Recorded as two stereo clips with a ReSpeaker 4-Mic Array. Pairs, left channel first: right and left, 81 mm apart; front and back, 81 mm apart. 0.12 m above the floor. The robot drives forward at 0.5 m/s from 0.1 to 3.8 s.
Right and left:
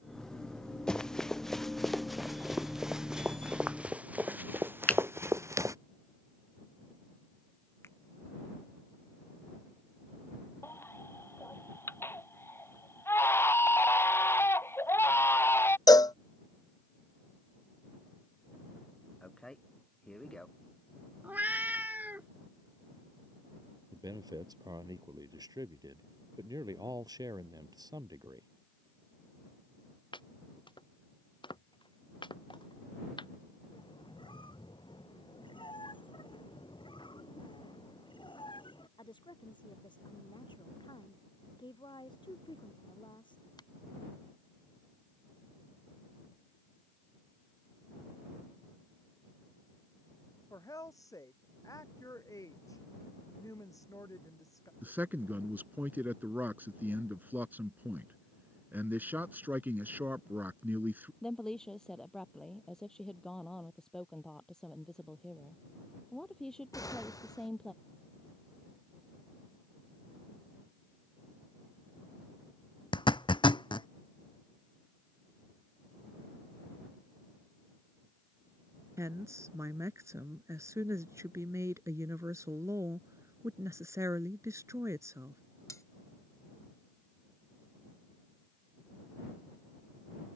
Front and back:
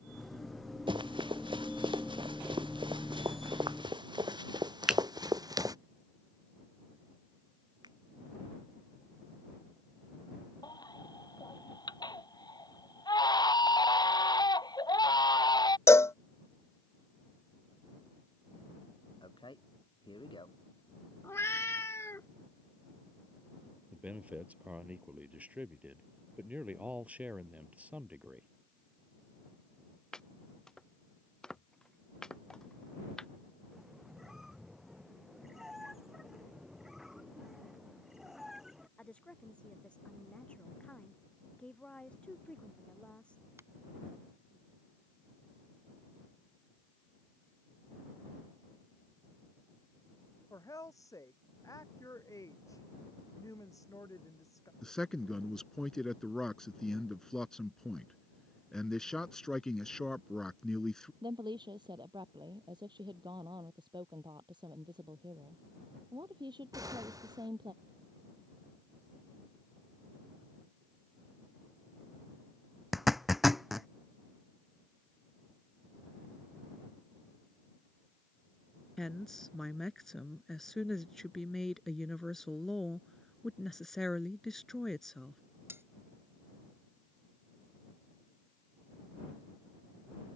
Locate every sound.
0.9 s running footsteps: 170° right; by 5.8 s 140° left
4.9 s a finger snap: 120° right
7.8 s a finger snap: 150° right
10.6 s a baby crying: 30° right
15.9 s a cowbell: 55° right
19.2 s a man speaking: 10° right
21.2 s a cat meowing: 35° left
23.9 s a man speaking: 110° left
30.1 s chopping: 80° right
33.7 s a squeak: 95° right
39.0 s a woman speaking: 75° right
43.6 s a finger snap: 120° right
50.5 s a woman speaking: 45° right
54.8 s a man speaking: 75° left
61.2 s a woman speaking: 175° right
66.7 s an explosion: 135° right
72.9 s a zipper: 90° right
79.0 s a woman speaking: 85° left
85.7 s cutlery clinking: 125° right